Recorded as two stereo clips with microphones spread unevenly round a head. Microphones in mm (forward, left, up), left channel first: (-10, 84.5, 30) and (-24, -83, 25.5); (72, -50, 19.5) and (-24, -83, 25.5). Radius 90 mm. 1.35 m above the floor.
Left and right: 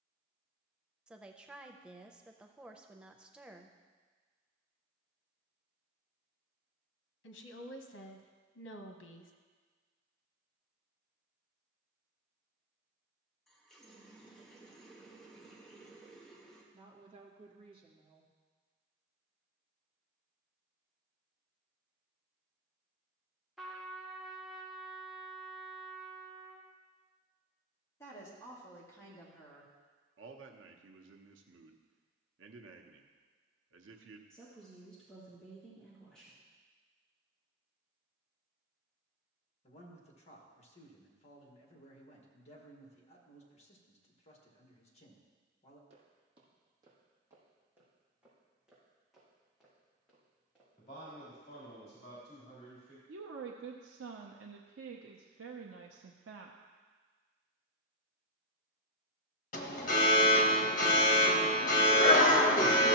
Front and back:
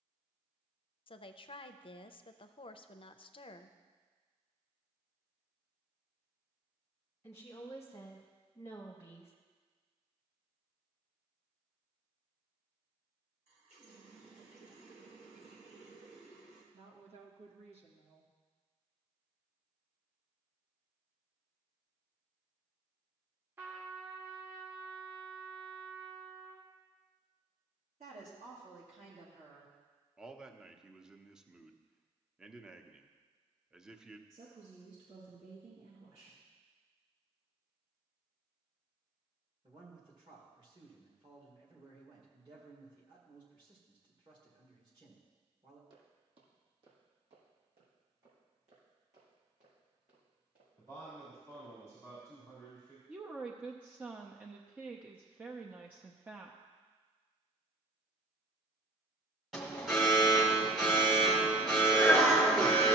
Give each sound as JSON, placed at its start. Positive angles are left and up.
{"t": 1.1, "sound": "a woman speaking", "azimuth_deg": -10, "distance_m": 0.5}
{"t": 7.2, "sound": "a woman speaking", "azimuth_deg": 95, "distance_m": 0.9}
{"t": 13.5, "sound": "a running tap", "azimuth_deg": 170, "distance_m": 1.4}
{"t": 16.7, "sound": "a woman speaking", "azimuth_deg": -150, "distance_m": 1.8}
{"t": 23.6, "sound": "a trumpet", "azimuth_deg": 170, "distance_m": 0.8}
{"t": 28.0, "sound": "a woman speaking", "azimuth_deg": 160, "distance_m": 2.5}
{"t": 30.2, "sound": "a man speaking", "azimuth_deg": -80, "distance_m": 0.9}
{"t": 34.3, "sound": "a woman speaking", "azimuth_deg": 170, "distance_m": 2.0}
{"t": 39.6, "sound": "a man speaking", "azimuth_deg": 135, "distance_m": 1.7}
{"t": 45.9, "sound": "footsteps", "azimuth_deg": -140, "distance_m": 2.5}
{"t": 50.8, "sound": "a man speaking", "azimuth_deg": 135, "distance_m": 3.5}
{"t": 53.1, "sound": "a woman speaking", "azimuth_deg": -85, "distance_m": 0.7}
{"t": 59.5, "sound": "an alarm", "azimuth_deg": 105, "distance_m": 1.1}